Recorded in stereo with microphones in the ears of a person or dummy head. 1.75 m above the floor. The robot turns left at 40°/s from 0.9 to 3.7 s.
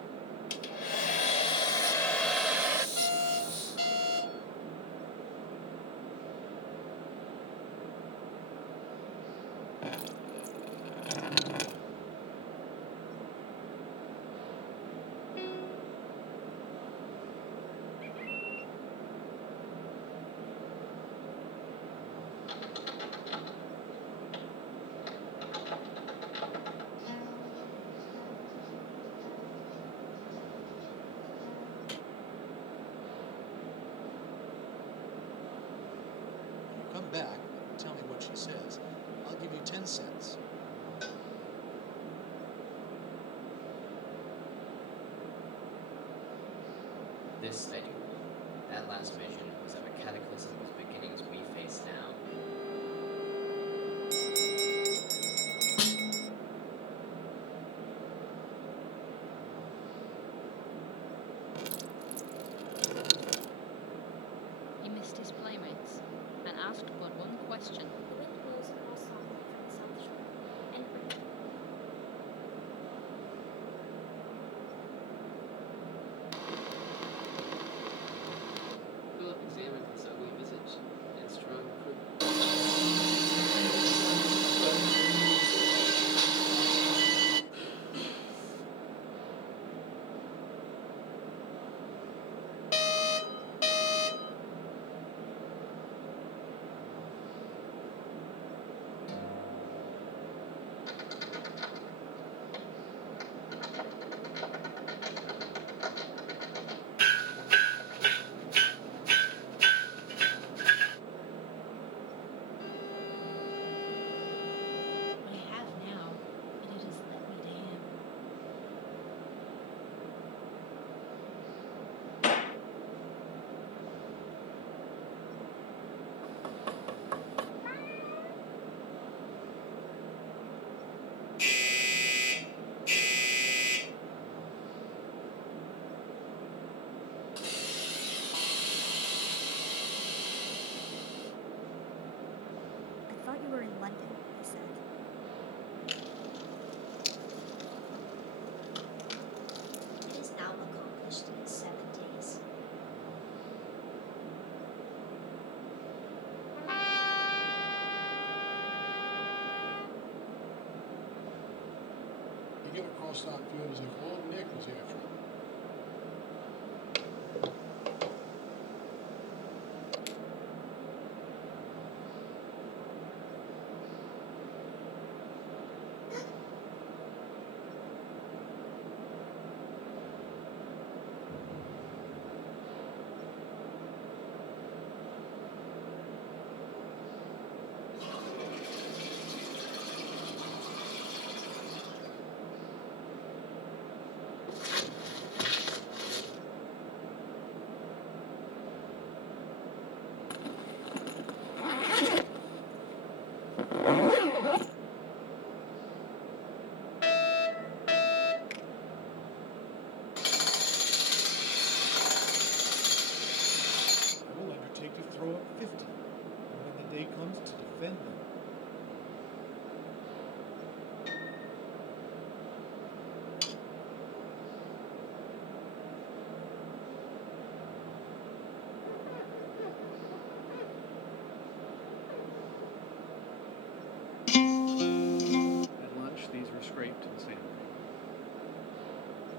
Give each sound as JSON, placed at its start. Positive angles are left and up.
{"t": 0.5, "sound": "a hair dryer", "azimuth_deg": 60, "distance_m": 1.2}
{"t": 3.0, "sound": "an alarm", "side_deg": 70, "distance_m": 7.5}
{"t": 9.8, "sound": "dripping", "side_deg": 15, "distance_m": 1.0}
{"t": 15.4, "sound": "a piano", "side_deg": 10, "distance_m": 0.6}
{"t": 18.0, "sound": "a bird", "side_deg": 0, "distance_m": 2.0}
{"t": 22.5, "sound": "a squeak", "side_deg": 40, "distance_m": 4.5}
{"t": 27.0, "sound": "a guitar", "side_deg": 80, "distance_m": 10.0}
{"t": 31.9, "sound": "a clap", "side_deg": 85, "distance_m": 9.5}
{"t": 36.7, "sound": "a man speaking", "side_deg": -20, "distance_m": 1.8}
{"t": 41.0, "sound": "a cowbell", "side_deg": 5, "distance_m": 5.5}
{"t": 47.3, "sound": "a man speaking", "side_deg": 15, "distance_m": 5.5}
{"t": 52.2, "sound": "a violin", "side_deg": 70, "distance_m": 8.0}
{"t": 54.1, "sound": "a bell", "side_deg": -45, "distance_m": 0.6}
{"t": 55.8, "sound": "a snare drum", "side_deg": 80, "distance_m": 0.7}
{"t": 61.5, "sound": "dripping", "side_deg": -80, "distance_m": 0.9}
{"t": 64.8, "sound": "a woman speaking", "side_deg": 60, "distance_m": 0.5}
{"t": 68.1, "sound": "a woman speaking", "side_deg": 75, "distance_m": 3.0}
{"t": 71.1, "sound": "a microwave", "side_deg": 55, "distance_m": 0.7}
{"t": 76.3, "sound": "a pop", "side_deg": -10, "distance_m": 2.5}
{"t": 79.2, "sound": "a man speaking", "side_deg": 75, "distance_m": 4.5}
{"t": 82.2, "sound": "an alarm", "side_deg": -25, "distance_m": 1.4}
{"t": 87.5, "sound": "throat clearing", "side_deg": 75, "distance_m": 4.5}
{"t": 92.7, "sound": "an alarm", "side_deg": 45, "distance_m": 1.6}
{"t": 99.1, "sound": "a guitar", "side_deg": 60, "distance_m": 9.5}
{"t": 100.9, "sound": "a squeak", "side_deg": 20, "distance_m": 4.5}
{"t": 107.0, "sound": "hammering", "side_deg": -55, "distance_m": 0.8}
{"t": 112.6, "sound": "a violin", "side_deg": 15, "distance_m": 1.6}
{"t": 115.2, "sound": "a woman speaking", "side_deg": 70, "distance_m": 1.4}
{"t": 122.2, "sound": "a gunshot", "side_deg": 45, "distance_m": 0.6}
{"t": 126.2, "sound": "knocking", "side_deg": -30, "distance_m": 0.9}
{"t": 127.6, "sound": "a cat meowing", "side_deg": 50, "distance_m": 2.0}
{"t": 131.4, "sound": "an alarm", "side_deg": 65, "distance_m": 7.0}
{"t": 137.4, "sound": "a hiss", "side_deg": 80, "distance_m": 7.0}
{"t": 143.1, "sound": "a woman speaking", "side_deg": -60, "distance_m": 0.7}
{"t": 145.9, "sound": "tearing paper", "side_deg": 35, "distance_m": 3.0}
{"t": 150.1, "sound": "a woman speaking", "side_deg": 80, "distance_m": 7.0}
{"t": 156.6, "sound": "a trumpet", "side_deg": 25, "distance_m": 0.9}
{"t": 162.6, "sound": "a man speaking", "side_deg": 5, "distance_m": 4.5}
{"t": 166.9, "sound": "a toilet flushing", "side_deg": -40, "distance_m": 1.2}
{"t": 170.1, "sound": "a finger snap", "side_deg": 65, "distance_m": 1.3}
{"t": 176.1, "sound": "a gasp", "side_deg": 45, "distance_m": 5.5}
{"t": 181.3, "sound": "a thud", "side_deg": 35, "distance_m": 5.5}
{"t": 187.9, "sound": "a toilet flushing", "side_deg": 65, "distance_m": 6.5}
{"t": 194.5, "sound": "scissors", "side_deg": 70, "distance_m": 3.0}
{"t": 200.3, "sound": "a zipper", "side_deg": 25, "distance_m": 0.6}
{"t": 207.0, "sound": "a fire alarm", "side_deg": 60, "distance_m": 1.6}
{"t": 208.5, "sound": "a finger snap", "side_deg": 65, "distance_m": 1.7}
{"t": 210.2, "sound": "hammering", "side_deg": 65, "distance_m": 2.5}
{"t": 214.2, "sound": "a man speaking", "side_deg": -15, "distance_m": 1.9}
{"t": 221.1, "sound": "a piano", "side_deg": 55, "distance_m": 6.0}
{"t": 223.4, "sound": "sawing", "side_deg": 10, "distance_m": 1.7}
{"t": 228.8, "sound": "a squeak", "side_deg": 50, "distance_m": 2.5}
{"t": 234.3, "sound": "a guitar", "side_deg": 40, "distance_m": 0.5}
{"t": 235.8, "sound": "a man speaking", "side_deg": 50, "distance_m": 0.6}